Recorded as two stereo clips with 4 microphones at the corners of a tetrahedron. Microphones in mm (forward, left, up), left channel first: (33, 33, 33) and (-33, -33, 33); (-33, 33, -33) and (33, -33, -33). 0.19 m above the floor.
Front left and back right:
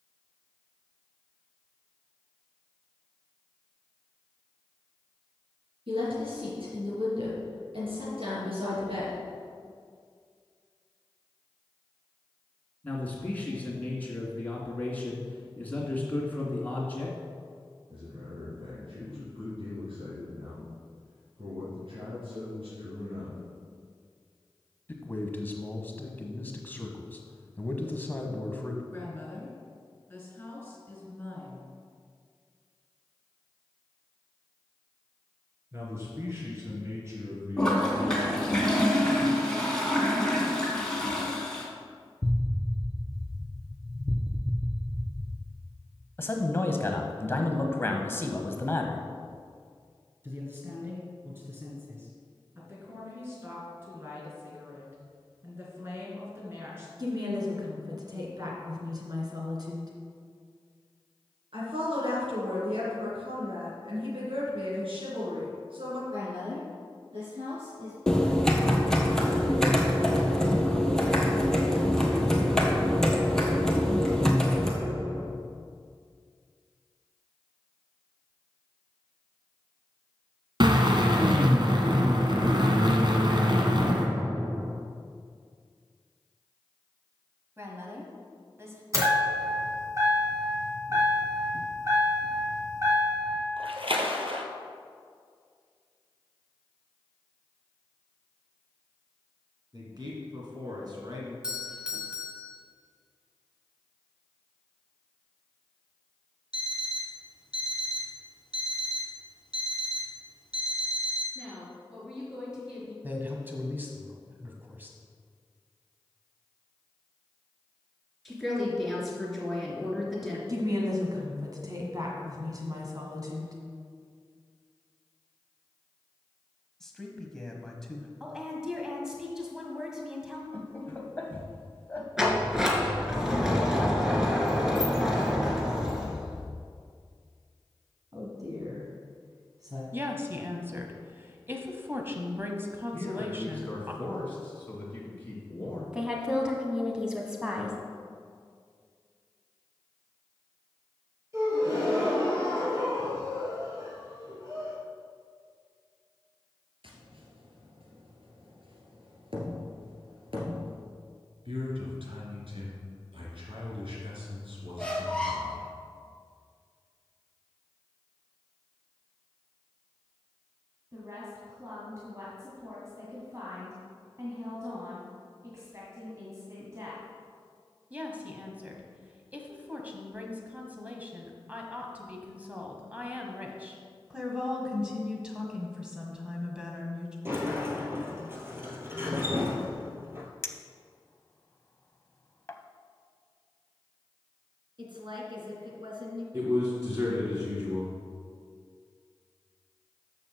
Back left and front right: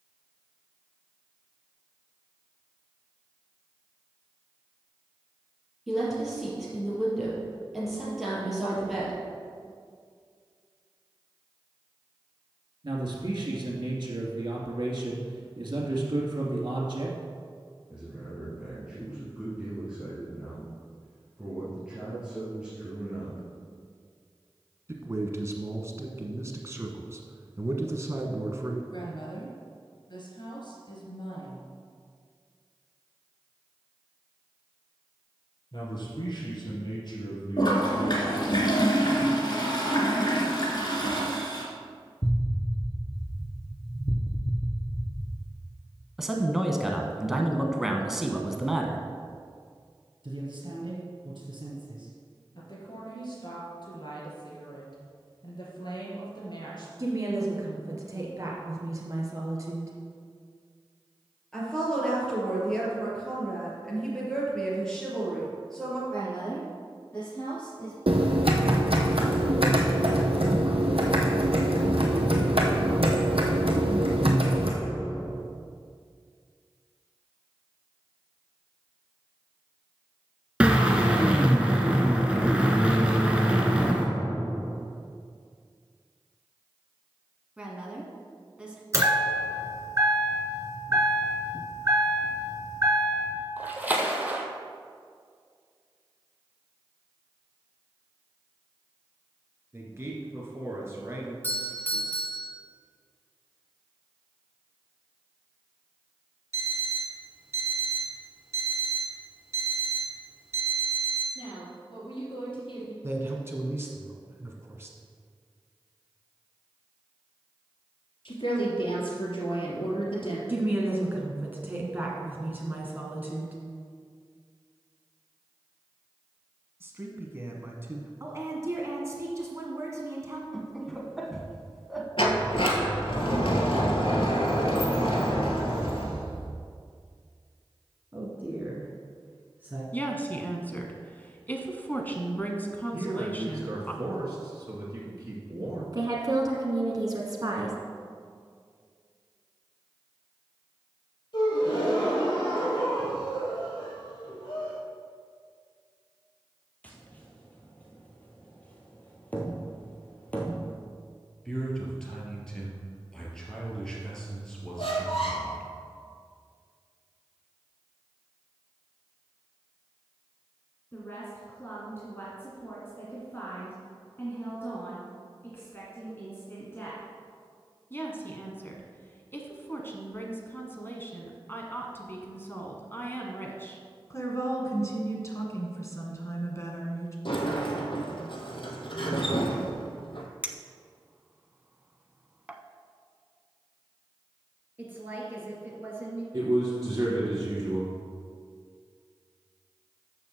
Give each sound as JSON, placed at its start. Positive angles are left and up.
{"t": 5.9, "sound": "a woman speaking", "azimuth_deg": -135, "distance_m": 4.0}
{"t": 12.8, "sound": "a man speaking", "azimuth_deg": -25, "distance_m": 2.5}
{"t": 17.9, "sound": "a man speaking", "azimuth_deg": -125, "distance_m": 3.0}
{"t": 24.9, "sound": "a man speaking", "azimuth_deg": -15, "distance_m": 1.2}
{"t": 28.9, "sound": "a woman speaking", "azimuth_deg": 115, "distance_m": 3.0}
{"t": 35.7, "sound": "a man speaking", "azimuth_deg": 165, "distance_m": 3.5}
{"t": 37.6, "sound": "a toilet flushing", "azimuth_deg": 125, "distance_m": 2.5}
{"t": 42.2, "sound": "an explosion", "azimuth_deg": 150, "distance_m": 1.1}
{"t": 46.2, "sound": "a man speaking", "azimuth_deg": 35, "distance_m": 1.0}
{"t": 50.2, "sound": "a man speaking", "azimuth_deg": -75, "distance_m": 3.0}
{"t": 52.5, "sound": "a woman speaking", "azimuth_deg": 160, "distance_m": 3.5}
{"t": 57.0, "sound": "a woman speaking", "azimuth_deg": -95, "distance_m": 2.5}
{"t": 61.5, "sound": "a woman speaking", "azimuth_deg": -140, "distance_m": 3.5}
{"t": 66.1, "sound": "a woman speaking", "azimuth_deg": -160, "distance_m": 3.5}
{"t": 68.1, "sound": "typing on a keyboard", "azimuth_deg": -40, "distance_m": 1.3}
{"t": 80.6, "sound": "a drill", "azimuth_deg": -120, "distance_m": 1.3}
{"t": 87.6, "sound": "a woman speaking", "azimuth_deg": -110, "distance_m": 1.6}
{"t": 88.9, "sound": "a chime", "azimuth_deg": -90, "distance_m": 2.0}
{"t": 93.6, "sound": "a splash", "azimuth_deg": -120, "distance_m": 1.2}
{"t": 99.7, "sound": "a man speaking", "azimuth_deg": -105, "distance_m": 2.5}
{"t": 101.4, "sound": "a doorbell", "azimuth_deg": 160, "distance_m": 1.6}
{"t": 106.5, "sound": "an alarm clock", "azimuth_deg": 10, "distance_m": 1.5}
{"t": 111.3, "sound": "a woman speaking", "azimuth_deg": 145, "distance_m": 4.0}
{"t": 113.0, "sound": "a man speaking", "azimuth_deg": -85, "distance_m": 1.5}
{"t": 118.2, "sound": "a woman speaking", "azimuth_deg": 135, "distance_m": 3.0}
{"t": 120.5, "sound": "a woman speaking", "azimuth_deg": -110, "distance_m": 2.0}
{"t": 126.8, "sound": "a man speaking", "azimuth_deg": -35, "distance_m": 1.2}
{"t": 128.2, "sound": "a woman speaking", "azimuth_deg": -60, "distance_m": 1.8}
{"t": 130.5, "sound": "laughter", "azimuth_deg": 45, "distance_m": 1.1}
{"t": 132.2, "sound": "a sliding door", "azimuth_deg": 140, "distance_m": 1.7}
{"t": 138.1, "sound": "a man speaking", "azimuth_deg": -110, "distance_m": 1.5}
{"t": 139.9, "sound": "a woman speaking", "azimuth_deg": -175, "distance_m": 1.1}
{"t": 142.9, "sound": "a man speaking", "azimuth_deg": -20, "distance_m": 1.9}
{"t": 145.9, "sound": "a woman speaking", "azimuth_deg": -60, "distance_m": 1.3}
{"t": 151.3, "sound": "a gasp", "azimuth_deg": 170, "distance_m": 3.0}
{"t": 156.8, "sound": "tapping", "azimuth_deg": -150, "distance_m": 1.8}
{"t": 161.4, "sound": "a man speaking", "azimuth_deg": -145, "distance_m": 3.0}
{"t": 164.8, "sound": "a squeak", "azimuth_deg": 120, "distance_m": 1.6}
{"t": 170.9, "sound": "a woman speaking", "azimuth_deg": -175, "distance_m": 1.9}
{"t": 177.9, "sound": "a woman speaking", "azimuth_deg": 170, "distance_m": 1.4}
{"t": 184.1, "sound": "a woman speaking", "azimuth_deg": 150, "distance_m": 1.7}
{"t": 187.2, "sound": "a sliding door", "azimuth_deg": 160, "distance_m": 1.3}
{"t": 190.4, "sound": "a clink", "azimuth_deg": 15, "distance_m": 0.6}
{"t": 194.8, "sound": "a woman speaking", "azimuth_deg": -115, "distance_m": 2.5}
{"t": 196.3, "sound": "a man speaking", "azimuth_deg": -95, "distance_m": 2.5}